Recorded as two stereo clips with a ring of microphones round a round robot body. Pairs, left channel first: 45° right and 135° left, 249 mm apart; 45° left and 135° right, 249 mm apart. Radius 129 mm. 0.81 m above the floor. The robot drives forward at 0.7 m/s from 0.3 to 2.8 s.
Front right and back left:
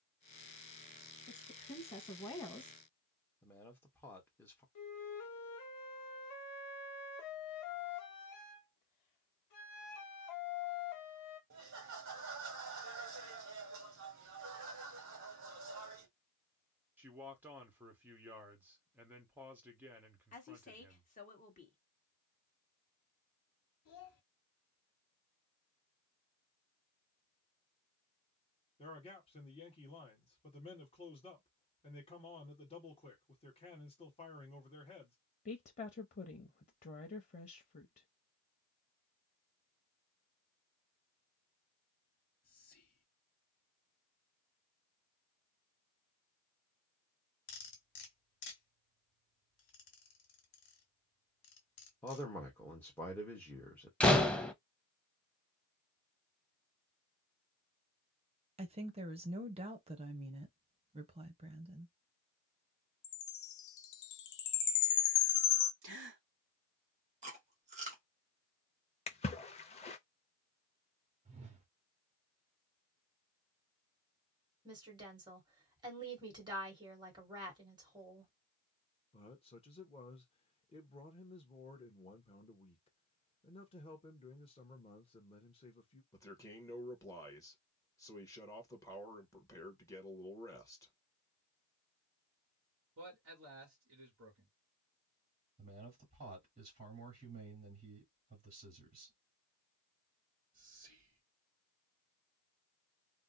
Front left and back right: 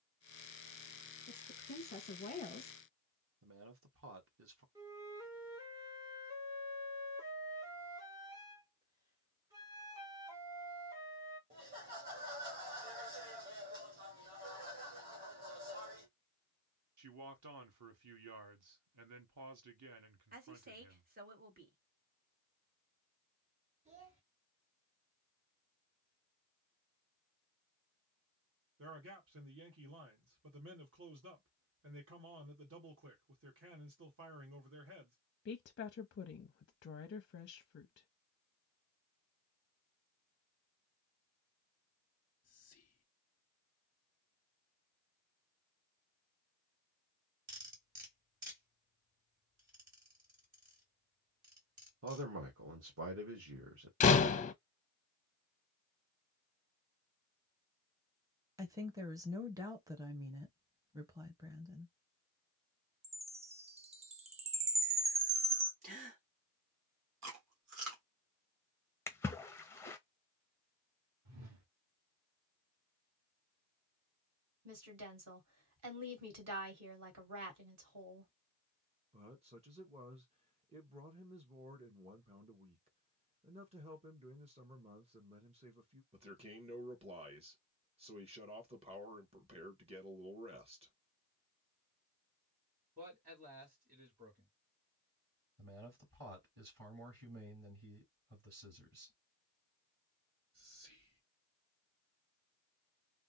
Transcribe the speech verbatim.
It's the Princess of Wales. The man of the pot is... She walked on for a few yards, and then paused again and confronted him. As you say, him. So it will be. There are gaps in the Yankee lines, but the men have closed up, and they come on at the double quick, with their cannons still firing over their heads. Baked batter pudding with dried or fresh fruit. See. Father Michael, in spite of his years... I think there is no doubt that I mean it, replied Brandon. Mister Denzil, and leave me to die here like a rat in its hole. But, such as it was, it brought him his board and one pound a week, enough to help him during the summer months and let him save a few... But there came no replies, so he shut off the power and prepared to get a little rest. But at last it is broken. The man of the pot is far more humane than he of the scissors. See.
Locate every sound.
1.3 s a woman speaking: 10° left, 1.6 m; by 2.7 s 35° left, 0.9 m
3.4 s a man speaking: 125° right, 1.1 m
4.8 s a flute: 55° right, 0.9 m
11.5 s laughter: 175° left, 1.3 m
17.0 s a man speaking: 140° right, 1.1 m
20.3 s a woman speaking: 95° right, 1.4 m
23.9 s a child speaking: 70° right, 1.6 m
28.8 s a man speaking: 110° right, 1.3 m
35.5 s a woman speaking: 10° left, 0.5 m
42.4 s whispering: 5° right, 0.9 m
47.5 s cutlery clinking: 75° right, 1.6 m
52.0 s a man speaking: 125° right, 1.1 m
54.0 s a door slam: 35° left, 0.5 m
58.6 s a woman speaking: 165° left, 0.8 m
63.0 s a chime: 70° right, 0.6 m
65.8 s a gasp: 170° left, 2.5 m
67.2 s chewing: 160° right, 1.6 m
69.1 s a splash: 25° right, 0.6 m
71.2 s a whoosh: 160° right, 1.1 m
74.7 s a woman speaking: 150° right, 1.9 m
79.1 s a man speaking: 90° right, 0.9 m
86.1 s a man speaking: 105° right, 1.1 m
93.0 s a man speaking: 170° left, 2.5 m
95.6 s a man speaking: 165° right, 3 m
100.5 s whispering: 165° right, 2 m